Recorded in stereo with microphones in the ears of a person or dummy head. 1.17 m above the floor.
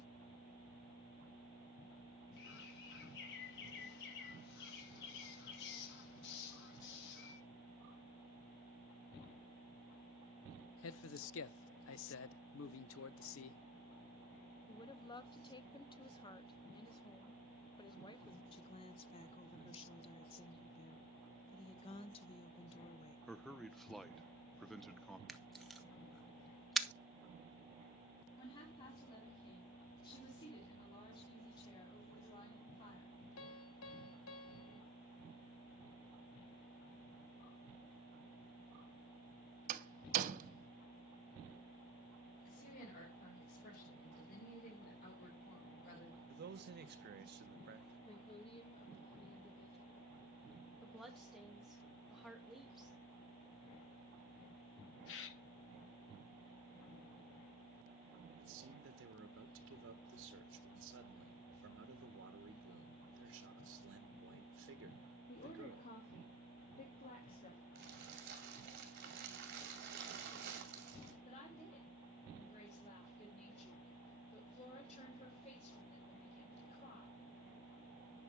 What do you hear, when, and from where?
2.4 s a bird: 60° left (ahead or behind), 2.5 m
10.8 s a man speaking: 70° left (ahead or behind), 0.6 m
14.7 s a woman speaking: 25° left (ahead or behind), 0.6 m
18.5 s a woman speaking: 25° left (ahead or behind), 0.7 m
23.3 s a man speaking: centre (ahead or behind), 0.6 m
25.3 s a camera shutter: centre (ahead or behind), 0.6 m
28.4 s a woman speaking: 25° left (ahead or behind), 2.5 m
33.4 s a piano: 75° left (ahead or behind), 0.9 m
39.7 s a door slam: 45° right (ahead or behind), 1.0 m
42.5 s a woman speaking: 50° left (ahead or behind), 4.5 m
46.3 s a man speaking: 50° right (ahead or behind), 1.0 m
48.0 s a woman speaking: 30° left (ahead or behind), 1.6 m
50.8 s a woman speaking: centre (ahead or behind), 1.7 m
55.1 s a bird: 70° left (ahead or behind), 1.1 m
58.4 s a man speaking: 60° right (ahead or behind), 1.3 m
65.3 s a woman speaking: 45° left (ahead or behind), 1.6 m
67.8 s crumpling: 60° right (ahead or behind), 2 m
71.2 s a woman speaking: 35° left (ahead or behind), 2.5 m